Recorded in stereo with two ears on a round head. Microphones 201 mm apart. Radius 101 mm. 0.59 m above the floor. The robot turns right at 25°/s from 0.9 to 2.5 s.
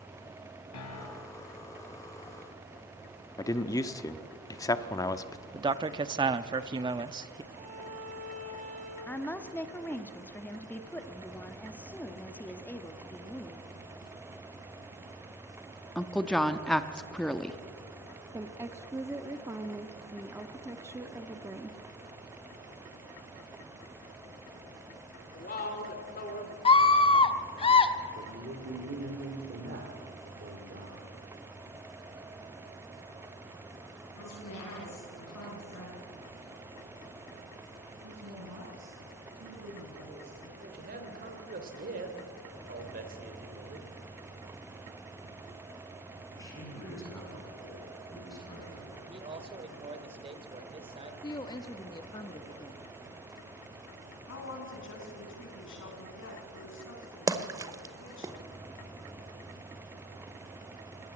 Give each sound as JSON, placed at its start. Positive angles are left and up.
{"t": 0.7, "sound": "a piano", "side_deg": 80, "distance_m": 1.6}
{"t": 3.4, "sound": "a man speaking", "side_deg": 15, "distance_m": 0.8}
{"t": 5.5, "sound": "a man speaking", "side_deg": -20, "distance_m": 0.6}
{"t": 7.5, "sound": "a violin", "side_deg": -35, "distance_m": 3.0}
{"t": 9.1, "sound": "a woman speaking", "side_deg": 10, "distance_m": 1.0}
{"t": 15.9, "sound": "a woman speaking", "side_deg": 5, "distance_m": 0.7}
{"t": 18.3, "sound": "a woman speaking", "side_deg": -10, "distance_m": 0.8}
{"t": 25.3, "sound": "a woman speaking", "side_deg": 40, "distance_m": 1.8}
{"t": 26.6, "sound": "a scream", "side_deg": 25, "distance_m": 1.2}
{"t": 28.1, "sound": "a man speaking", "side_deg": -45, "distance_m": 2.5}
{"t": 34.1, "sound": "a woman speaking", "side_deg": 75, "distance_m": 7.0}
{"t": 38.0, "sound": "a woman speaking", "side_deg": -80, "distance_m": 8.5}
{"t": 40.6, "sound": "a man speaking", "side_deg": -40, "distance_m": 3.0}
{"t": 46.3, "sound": "a man speaking", "side_deg": 15, "distance_m": 7.5}
{"t": 49.1, "sound": "a man speaking", "side_deg": -25, "distance_m": 2.0}
{"t": 51.2, "sound": "a woman speaking", "side_deg": 15, "distance_m": 0.8}
{"t": 54.3, "sound": "a woman speaking", "side_deg": 60, "distance_m": 4.5}
{"t": 57.3, "sound": "a splash", "side_deg": -15, "distance_m": 0.9}